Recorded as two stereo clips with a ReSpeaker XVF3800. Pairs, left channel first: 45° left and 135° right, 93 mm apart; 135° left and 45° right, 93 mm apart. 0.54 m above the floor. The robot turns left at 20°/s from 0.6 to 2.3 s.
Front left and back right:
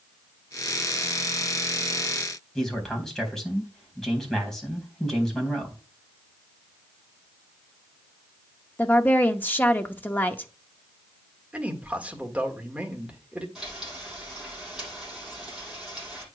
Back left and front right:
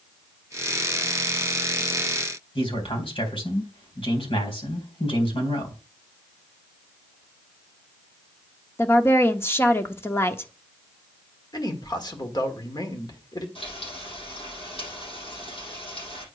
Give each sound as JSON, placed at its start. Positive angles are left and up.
{"t": 2.5, "sound": "a man speaking", "azimuth_deg": 130, "distance_m": 3.5}
{"t": 8.8, "sound": "a woman speaking", "azimuth_deg": 100, "distance_m": 0.9}
{"t": 11.5, "sound": "a man speaking", "azimuth_deg": 155, "distance_m": 1.9}
{"t": 13.6, "sound": "frying", "azimuth_deg": 140, "distance_m": 6.5}